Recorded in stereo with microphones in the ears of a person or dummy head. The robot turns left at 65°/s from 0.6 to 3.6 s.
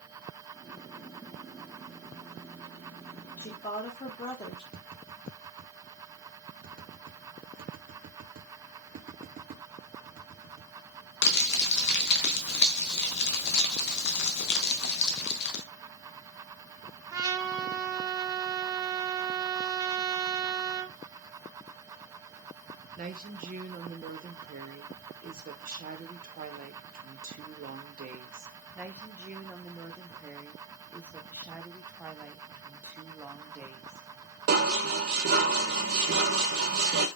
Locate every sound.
3.4 s a woman speaking: 5° left (ahead or behind), 1.0 m; by 4.6 s 20° left (ahead or behind), 1.0 m
4.7 s tapping: 40° right (ahead or behind), 0.6 m
11.2 s crumpling: 55° left (ahead or behind), 0.6 m
17.1 s a trumpet: 10° right (ahead or behind), 0.5 m
23.0 s a woman speaking: 40° right (ahead or behind), 0.7 m
28.8 s a woman speaking: 10° right (ahead or behind), 0.6 m
34.5 s dishes clattering: 55° right (ahead or behind), 0.6 m